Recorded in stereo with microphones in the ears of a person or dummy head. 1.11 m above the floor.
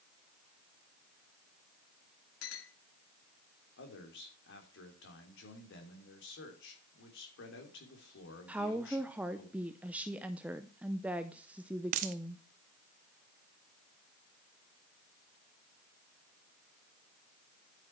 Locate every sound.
2.4 s a clink: 80° left, 1.6 m
3.8 s a man speaking: 65° left (ahead or behind), 3 m
8.5 s a woman speaking: centre (ahead or behind), 0.6 m
11.9 s a dropped coin: 40° right (ahead or behind), 0.8 m